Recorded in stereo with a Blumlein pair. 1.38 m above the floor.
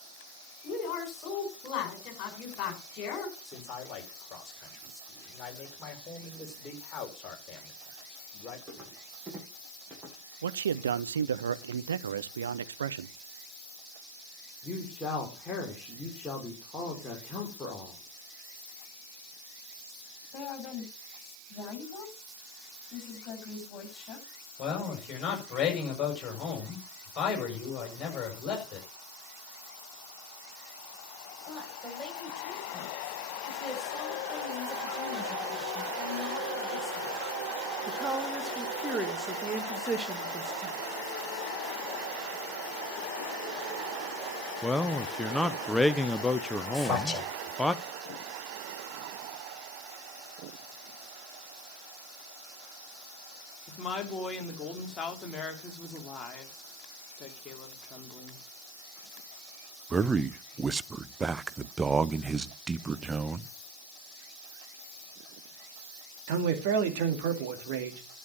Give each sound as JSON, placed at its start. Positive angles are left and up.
{"t": 0.6, "sound": "a woman speaking", "azimuth_deg": 40, "distance_m": 5.5}
{"t": 3.5, "sound": "a man speaking", "azimuth_deg": 25, "distance_m": 4.5}
{"t": 8.7, "sound": "footsteps", "azimuth_deg": -10, "distance_m": 6.5}
{"t": 10.4, "sound": "a man speaking", "azimuth_deg": -65, "distance_m": 0.7}
{"t": 14.6, "sound": "a man speaking", "azimuth_deg": 10, "distance_m": 4.0}
{"t": 20.3, "sound": "a woman speaking", "azimuth_deg": 30, "distance_m": 8.0}
{"t": 24.6, "sound": "a man speaking", "azimuth_deg": 30, "distance_m": 7.0}
{"t": 31.5, "sound": "a woman speaking", "azimuth_deg": 0, "distance_m": 8.5}
{"t": 37.9, "sound": "a woman speaking", "azimuth_deg": -10, "distance_m": 1.8}
{"t": 44.6, "sound": "a man speaking", "azimuth_deg": 5, "distance_m": 0.6}
{"t": 46.7, "sound": "a man speaking", "azimuth_deg": 10, "distance_m": 7.0}
{"t": 53.7, "sound": "a woman speaking", "azimuth_deg": 20, "distance_m": 3.0}
{"t": 59.9, "sound": "a man speaking", "azimuth_deg": -15, "distance_m": 0.7}
{"t": 66.3, "sound": "a man speaking", "azimuth_deg": -50, "distance_m": 2.5}